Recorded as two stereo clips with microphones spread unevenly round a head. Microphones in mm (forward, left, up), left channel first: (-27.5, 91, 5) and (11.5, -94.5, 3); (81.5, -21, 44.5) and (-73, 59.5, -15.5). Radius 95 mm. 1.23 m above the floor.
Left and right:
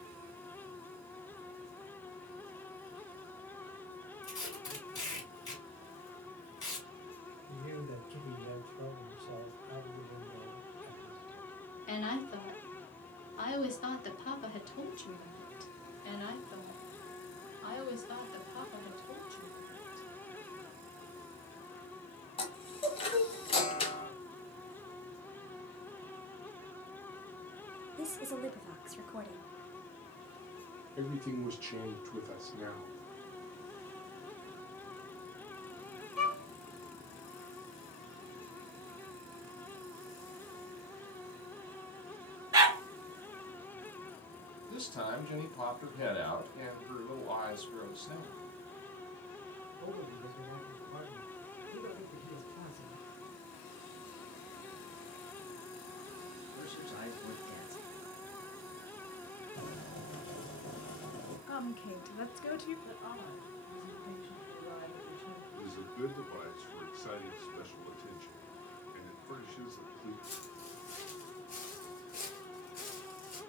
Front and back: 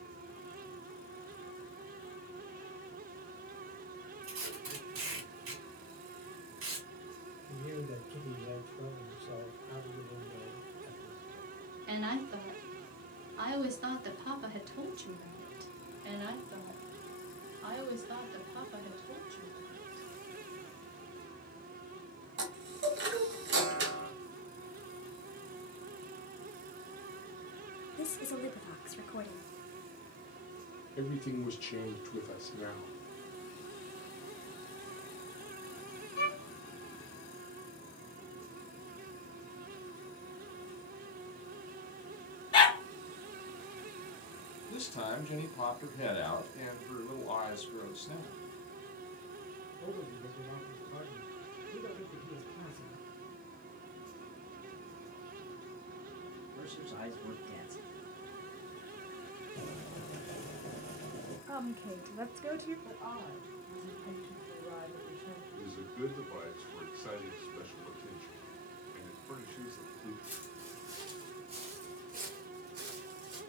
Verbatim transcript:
He knew that Kitty had thrown herself out of the window at his death. And I thought, I always thought that Papa had told you of it. And I thought, I always thought that Papa had told you of it. This is a LibriVox recording. Everything was changed with us now. This time, Jenny popped her head out, and her little eyes grow sad. Ogilvy has been acting the party. We don't think that he is passing. Mercer's eyes were dead. Come, Kate, let's go to your... But I was impatient to arrive at the church. It is a good device for exciting special attention, and it furnishes a clear...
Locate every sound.
4.2 s tape being pulled: 175° left, 2 m
7.5 s a man speaking: 100° left, 2.5 m
11.9 s a woman speaking: 150° left, 1.5 m
16.0 s a woman speaking: 135° left, 2.5 m
22.4 s a chime: 140° left, 1.2 m
28.0 s a woman speaking: 10° left, 0.9 m
31.0 s a man speaking: 20° left, 0.8 m
36.2 s a violin: 10° left, 1.1 m
42.5 s a dog barking: 10° right, 1.2 m
44.7 s a man speaking: 35° left, 1.8 m
49.8 s a man speaking: 115° left, 3 m
56.5 s a man speaking: 105° left, 1.5 m
59.5 s boiling: 105° left, 2.5 m
61.5 s a woman speaking: 80° left, 0.6 m
62.9 s a woman speaking: 55° left, 1.3 m
65.5 s a man speaking: 70° left, 1.8 m
70.2 s footsteps: 55° left, 1.7 m; by 73.4 s 130° left, 1.8 m